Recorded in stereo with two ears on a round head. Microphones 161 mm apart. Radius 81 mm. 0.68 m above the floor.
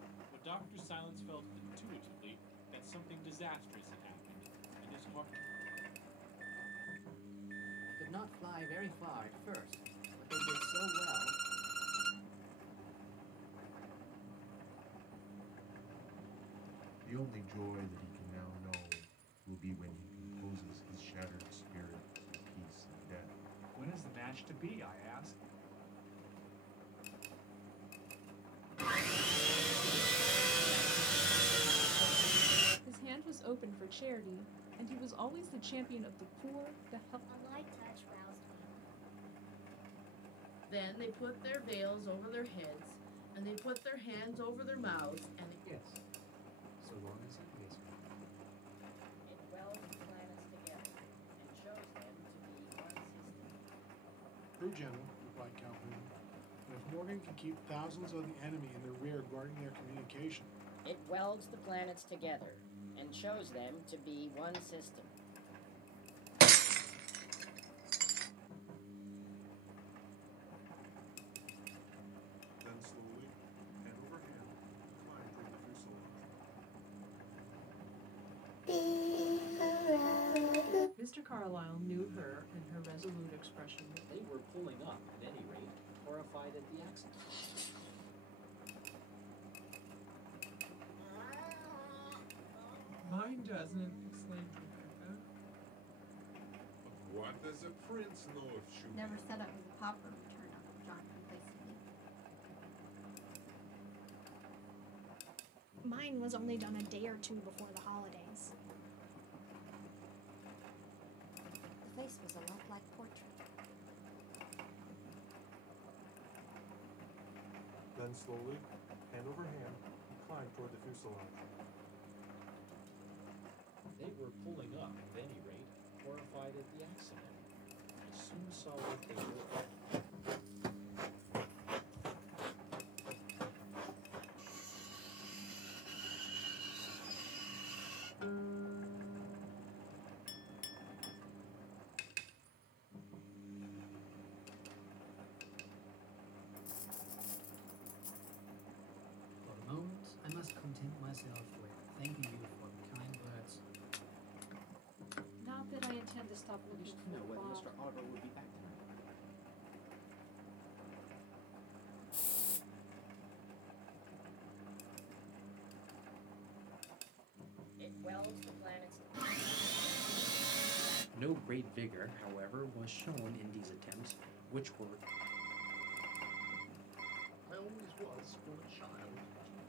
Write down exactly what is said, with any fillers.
But Doctor Silence felt intuitively that something disastrous had happened, and his heart... They could not fly very far at first, but they did so well... The only joy that he can now know will be when he composes his shattered spirit to peace and death. When is the match to be, I ask? His hand was open for charity, and he was always the champion of the poor, the helpless. A light touch roused me. Then they put their veils over their heads, and they put their hands over their mouths, and... Yes. So long as it is. It welds the planets together and shows them to be one system. True, General, replied Calhoun. But if Morgan can keep thousands of the enemy in the rear guarding their communication... It welds the planets together and shows them to be one system. Then slowly, hand over hand, climb toward the fuselage. Mister Carlyle knew her and her resolute expression. They were pulling up, at any rate, horrified at the accident. Mine doesn't, exclaimed Rebecca. What does a prince know of shooting? Never said I was a pauper, returned Uncle John complacently. Mine was only done a day or two before the holidays. The face was a lifelike portrait. Then slowly, hand over hand, he climbed toward the fuselage. They were pulling up, at any rate, horrified at the accident. I soon saw what they were. For the moment, I must content myself with thanking you for the kind words. Not that I intend to stop looking for know whether Mister Argo would be back tonight. It welds the planets. No great vigor, however, was shown in these attempts, which were... I always was, from a child,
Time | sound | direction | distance
0.3 | a man speaking | 35° left (ahead or behind) | 0.8 m
5.3 | a microwave | 5° left (ahead or behind) | 0.5 m
7.9 | a man speaking | 30° right (ahead or behind) | 1.4 m
10.3 | a violin | 5° left (ahead or behind) | 0.6 m
17.1 | a man speaking | 60° right (ahead or behind) | 2.5 m
23.8 | a man speaking | 5° right (ahead or behind) | 1.4 m
28.8 | sawing | 5° left (ahead or behind) | 1.1 m
32.9 | a woman speaking | 25° right (ahead or behind) | 0.6 m
37.3 | a woman speaking | 55° right (ahead or behind) | 1.9 m
40.7 | a woman speaking | 60° left (ahead or behind) | 0.9 m
45.6 | a man speaking | 20° right (ahead or behind) | 2.5 m
49.3 | a man speaking | 15° left (ahead or behind) | 1.3 m
54.6 | a man speaking | 5° left (ahead or behind) | 0.8 m
60.9 | a man speaking | 25° left (ahead or behind) | 0.6 m
64.5 | tapping | 35° left (ahead or behind) | 0.8 m
66.4 | breaking glass | 55° right (ahead or behind) | 0.6 m
72.6 | a man speaking | 70° right (ahead or behind) | 1.3 m
78.7 | singing | 40° left (ahead or behind) | 0.7 m
81.0 | a woman speaking | 10° right (ahead or behind) | 1.5 m
84.1 | a man speaking | 15° right (ahead or behind) | 2 m
87.1 | a sneeze | 25° left (ahead or behind) | 1.7 m
91.0 | crying | 80° right | 1.4 m
93.0 | a woman speaking | 65° right (ahead or behind) | 2.5 m
96.8 | a man speaking | 55° right (ahead or behind) | 2 m
98.9 | a woman speaking | 15° left (ahead or behind) | 1.1 m
105.8 | a woman speaking | 35° right (ahead or behind) | 0.7 m
111.8 | a woman speaking | 20° left (ahead or behind) | 0.6 m
118.0 | a man speaking | 15° left (ahead or behind) | 2.0 m
124.0 | a man speaking | 40° right (ahead or behind) | 1.7 m
128.8 | running footsteps | 25° right (ahead or behind) | 1.3 m
134.4 | cutlery clinking | 5° right (ahead or behind) | 2.0 m
138.2 | a guitar | 75° left (ahead or behind) | 0.7 m
140.3 | a clink | 45° left (ahead or behind) | 0.6 m
146.6 | a dropped coin | 45° left (ahead or behind) | 0.7 m
149.4 | a man speaking | 60° right (ahead or behind) | 2 m
153.9 | chopping | 60° left (ahead or behind) | 0.5 m
155.4 | a woman speaking | 30° right (ahead or behind) | 1.5 m
156.7 | a man speaking | 25° left (ahead or behind) | 0.6 m
162.1 | a hiss | 30° left (ahead or behind) | 0.8 m
167.8 | a man speaking | 50° right (ahead or behind) | 1.9 m
169.1 | sawing | 25° right (ahead or behind) | 1.1 m
171.1 | a man speaking | 45° right (ahead or behind) | 0.9 m
175.1 | typing on a keyboard | 15° right (ahead or behind) | 0.7 m
177.4 | a man speaking | 20° right (ahead or behind) | 2.5 m